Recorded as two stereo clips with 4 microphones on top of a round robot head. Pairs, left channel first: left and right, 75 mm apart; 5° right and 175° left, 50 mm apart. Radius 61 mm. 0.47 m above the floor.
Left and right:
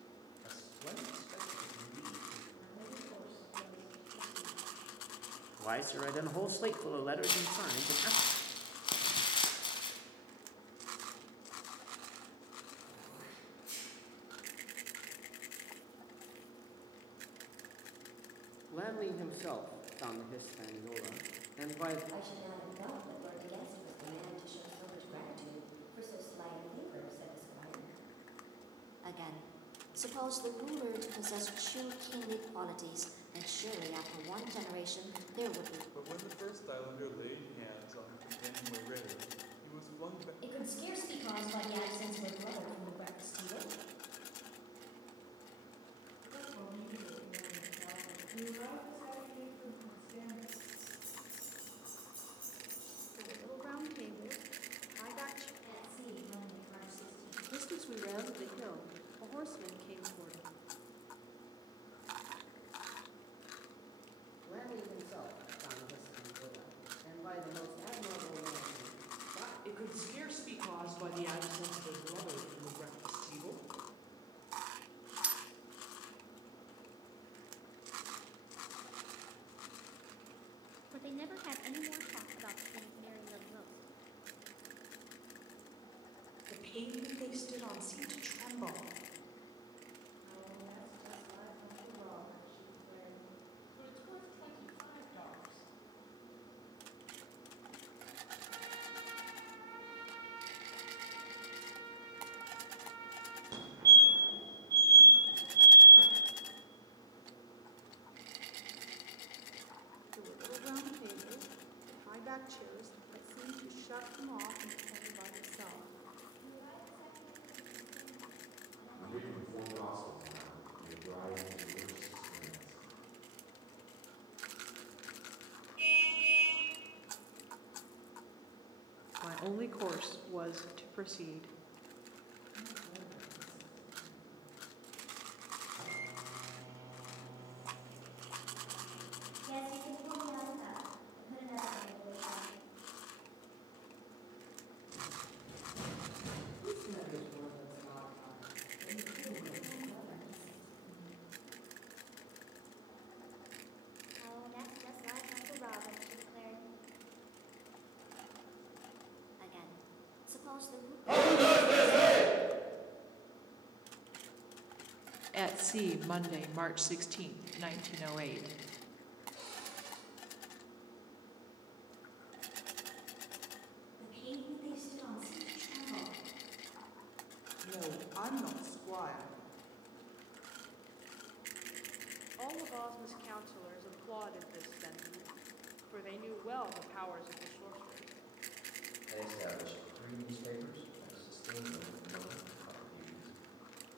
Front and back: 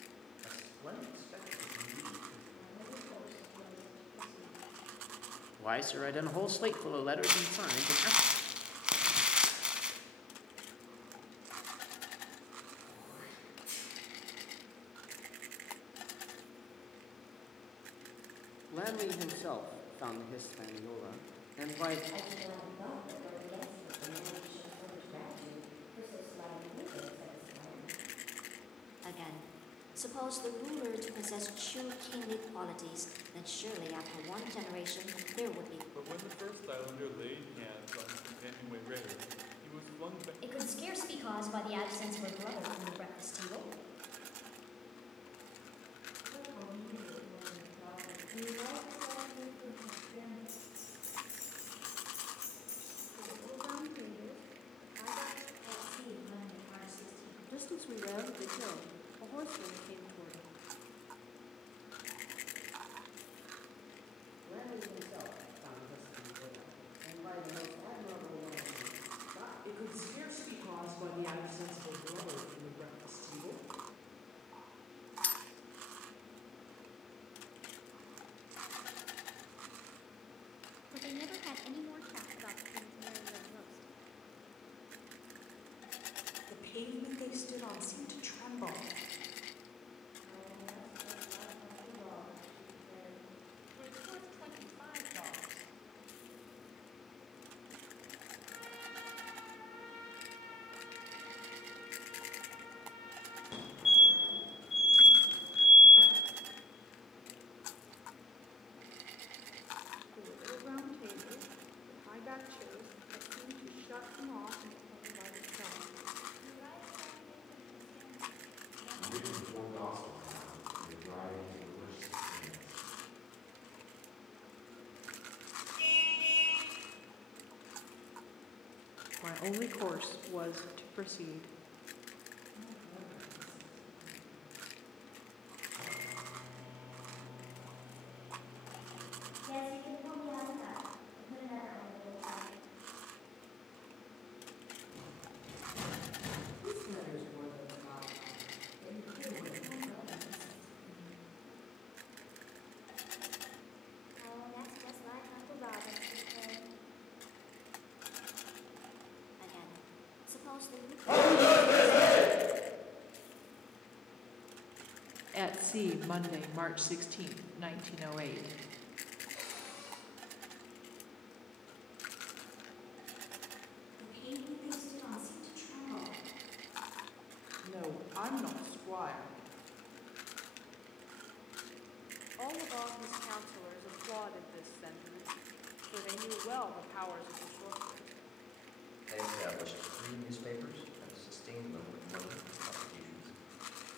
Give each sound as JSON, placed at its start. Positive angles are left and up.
{"t": 0.4, "sound": "a man speaking", "azimuth_deg": 130, "distance_m": 2.0}
{"t": 2.5, "sound": "a woman speaking", "azimuth_deg": 15, "distance_m": 7.0}
{"t": 5.6, "sound": "a man speaking", "azimuth_deg": 40, "distance_m": 1.0}
{"t": 7.2, "sound": "crumpling", "azimuth_deg": 105, "distance_m": 1.0}
{"t": 12.8, "sound": "throat clearing", "azimuth_deg": 35, "distance_m": 7.5}
{"t": 18.7, "sound": "a man speaking", "azimuth_deg": 30, "distance_m": 1.2}
{"t": 22.1, "sound": "a woman speaking", "azimuth_deg": -120, "distance_m": 3.0}
{"t": 29.0, "sound": "a woman speaking", "azimuth_deg": -90, "distance_m": 1.4}
{"t": 36.0, "sound": "a man speaking", "azimuth_deg": 130, "distance_m": 1.6}
{"t": 40.4, "sound": "a woman speaking", "azimuth_deg": 100, "distance_m": 3.0}
{"t": 46.2, "sound": "a woman speaking", "azimuth_deg": -65, "distance_m": 5.0}
{"t": 48.3, "sound": "a woman speaking", "azimuth_deg": 15, "distance_m": 6.0}
{"t": 50.5, "sound": "keys jangling", "azimuth_deg": 15, "distance_m": 6.0}
{"t": 53.2, "sound": "a woman speaking", "azimuth_deg": 175, "distance_m": 1.7}
{"t": 55.6, "sound": "a woman speaking", "azimuth_deg": 25, "distance_m": 6.5}
{"t": 57.5, "sound": "a woman speaking", "azimuth_deg": -15, "distance_m": 1.2}
{"t": 64.5, "sound": "a man speaking", "azimuth_deg": 165, "distance_m": 2.5}
{"t": 69.7, "sound": "a woman speaking", "azimuth_deg": -160, "distance_m": 1.7}
{"t": 75.2, "sound": "keys jangling", "azimuth_deg": -30, "distance_m": 0.6}
{"t": 80.9, "sound": "a woman speaking", "azimuth_deg": -95, "distance_m": 0.8}
{"t": 86.5, "sound": "a woman speaking", "azimuth_deg": 5, "distance_m": 2.0}
{"t": 90.2, "sound": "a woman speaking", "azimuth_deg": -95, "distance_m": 2.5}
{"t": 93.8, "sound": "a woman speaking", "azimuth_deg": 90, "distance_m": 3.5}
{"t": 98.4, "sound": "a trumpet", "azimuth_deg": -85, "distance_m": 1.9}
{"t": 103.5, "sound": "a fire alarm", "azimuth_deg": -100, "distance_m": 3.5}
{"t": 110.2, "sound": "a woman speaking", "azimuth_deg": -120, "distance_m": 1.3}
{"t": 116.4, "sound": "a woman speaking", "azimuth_deg": 60, "distance_m": 3.5}
{"t": 119.0, "sound": "a man speaking", "azimuth_deg": 50, "distance_m": 7.0}
{"t": 125.8, "sound": "a car horn", "azimuth_deg": -20, "distance_m": 6.5}
{"t": 129.2, "sound": "a woman speaking", "azimuth_deg": -20, "distance_m": 0.8}
{"t": 132.6, "sound": "a woman speaking", "azimuth_deg": 15, "distance_m": 4.5}
{"t": 135.8, "sound": "a microwave", "azimuth_deg": -135, "distance_m": 1.1}
{"t": 139.5, "sound": "a woman speaking", "azimuth_deg": -90, "distance_m": 4.5}
{"t": 144.9, "sound": "a rattle", "azimuth_deg": 60, "distance_m": 6.0}
{"t": 146.6, "sound": "a woman speaking", "azimuth_deg": 35, "distance_m": 6.0}
{"t": 149.6, "sound": "a woman speaking", "azimuth_deg": 55, "distance_m": 5.5}
{"t": 154.2, "sound": "a woman speaking", "azimuth_deg": -15, "distance_m": 1.7}
{"t": 159.4, "sound": "a woman speaking", "azimuth_deg": -30, "distance_m": 1.3}
{"t": 161.1, "sound": "a shout", "azimuth_deg": 0, "distance_m": 3.5}
{"t": 165.3, "sound": "a woman speaking", "azimuth_deg": -160, "distance_m": 1.1}
{"t": 169.3, "sound": "a cupboard door", "azimuth_deg": 35, "distance_m": 8.5}
{"t": 174.0, "sound": "a woman speaking", "azimuth_deg": 10, "distance_m": 6.5}
{"t": 177.6, "sound": "a woman speaking", "azimuth_deg": 125, "distance_m": 1.6}
{"t": 182.4, "sound": "a woman speaking", "azimuth_deg": 15, "distance_m": 1.0}
{"t": 189.1, "sound": "a man speaking", "azimuth_deg": 80, "distance_m": 3.5}